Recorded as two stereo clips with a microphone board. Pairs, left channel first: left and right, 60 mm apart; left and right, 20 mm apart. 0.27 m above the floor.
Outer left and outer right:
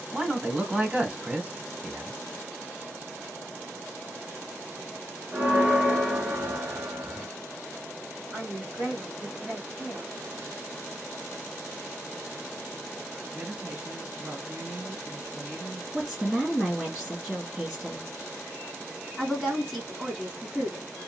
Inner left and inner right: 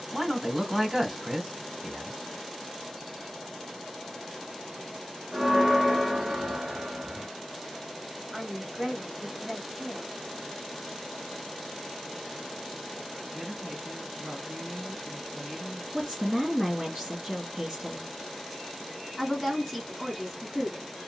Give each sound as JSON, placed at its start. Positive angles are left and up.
{"t": 0.1, "sound": "a man speaking", "side_deg": -20, "distance_m": 1.5}
{"t": 5.3, "sound": "a bell", "side_deg": -35, "distance_m": 1.4}
{"t": 8.3, "sound": "a woman speaking", "side_deg": -30, "distance_m": 2.0}
{"t": 13.3, "sound": "a woman speaking", "side_deg": -30, "distance_m": 1.7}
{"t": 15.9, "sound": "a woman speaking", "side_deg": -5, "distance_m": 2.5}
{"t": 19.2, "sound": "a woman speaking", "side_deg": -15, "distance_m": 2.5}